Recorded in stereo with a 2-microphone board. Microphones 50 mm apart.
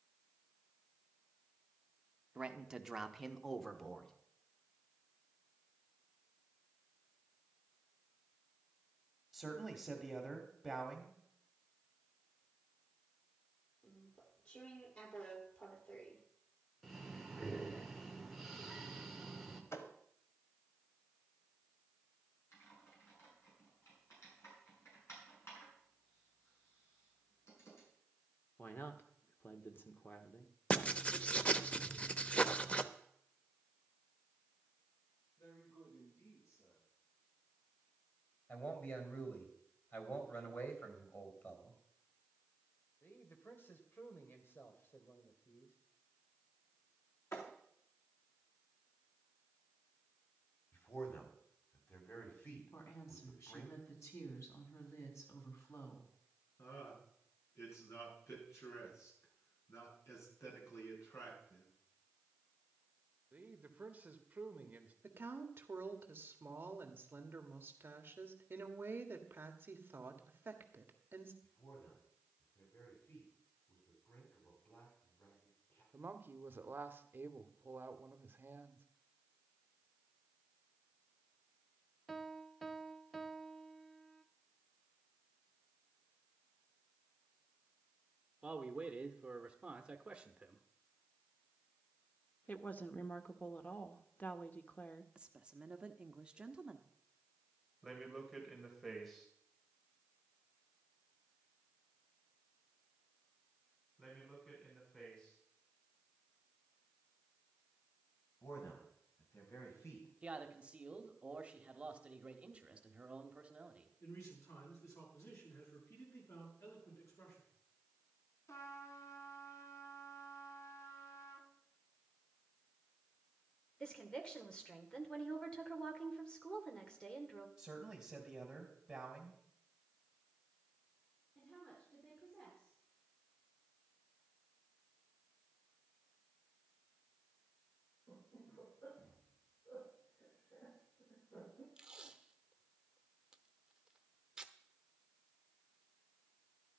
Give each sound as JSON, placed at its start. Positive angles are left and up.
{"t": 2.4, "sound": "a man speaking", "side_deg": -20, "distance_m": 1.0}
{"t": 9.3, "sound": "a man speaking", "side_deg": 10, "distance_m": 1.6}
{"t": 13.8, "sound": "chewing", "side_deg": 30, "distance_m": 1.6}
{"t": 16.8, "sound": "breathing", "side_deg": 0, "distance_m": 1.8}
{"t": 19.7, "sound": "a thud", "side_deg": 60, "distance_m": 1.2}
{"t": 22.5, "sound": "typing on a keyboard", "side_deg": 60, "distance_m": 6.5}
{"t": 28.6, "sound": "a man speaking", "side_deg": 45, "distance_m": 1.3}
{"t": 30.7, "sound": "writing", "side_deg": 30, "distance_m": 0.7}
{"t": 35.4, "sound": "a man speaking", "side_deg": 85, "distance_m": 9.0}
{"t": 38.5, "sound": "a man speaking", "side_deg": 45, "distance_m": 3.5}
{"t": 43.0, "sound": "a man speaking", "side_deg": 45, "distance_m": 2.0}
{"t": 47.3, "sound": "a thud", "side_deg": 65, "distance_m": 3.0}
{"t": 50.7, "sound": "a man speaking", "side_deg": 55, "distance_m": 3.5}
{"t": 52.7, "sound": "a woman speaking", "side_deg": 70, "distance_m": 4.0}
{"t": 56.6, "sound": "a man speaking", "side_deg": 70, "distance_m": 6.0}
{"t": 63.3, "sound": "a man speaking", "side_deg": -30, "distance_m": 1.6}
{"t": 65.0, "sound": "a woman speaking", "side_deg": -45, "distance_m": 1.7}
{"t": 71.4, "sound": "a man speaking", "side_deg": 60, "distance_m": 8.5}
{"t": 75.9, "sound": "a woman speaking", "side_deg": -40, "distance_m": 1.0}
{"t": 82.1, "sound": "a piano", "side_deg": 0, "distance_m": 0.5}
{"t": 88.4, "sound": "a man speaking", "side_deg": -15, "distance_m": 0.9}
{"t": 92.5, "sound": "a woman speaking", "side_deg": 35, "distance_m": 1.0}
{"t": 95.2, "sound": "a woman speaking", "side_deg": -15, "distance_m": 0.8}
{"t": 97.8, "sound": "a man speaking", "side_deg": 0, "distance_m": 3.0}
{"t": 104.0, "sound": "a man speaking", "side_deg": 15, "distance_m": 5.0}
{"t": 108.4, "sound": "a man speaking", "side_deg": 70, "distance_m": 3.5}
{"t": 110.2, "sound": "a man speaking", "side_deg": -20, "distance_m": 1.4}
{"t": 114.0, "sound": "a man speaking", "side_deg": 75, "distance_m": 6.5}
{"t": 118.5, "sound": "a trumpet", "side_deg": 75, "distance_m": 2.0}
{"t": 123.8, "sound": "a woman speaking", "side_deg": 20, "distance_m": 2.0}
{"t": 127.6, "sound": "a man speaking", "side_deg": -10, "distance_m": 3.5}
{"t": 131.3, "sound": "a woman speaking", "side_deg": 20, "distance_m": 6.5}
{"t": 138.1, "sound": "laughter", "side_deg": 80, "distance_m": 7.5}
{"t": 141.8, "sound": "tape being pulled", "side_deg": -10, "distance_m": 0.9}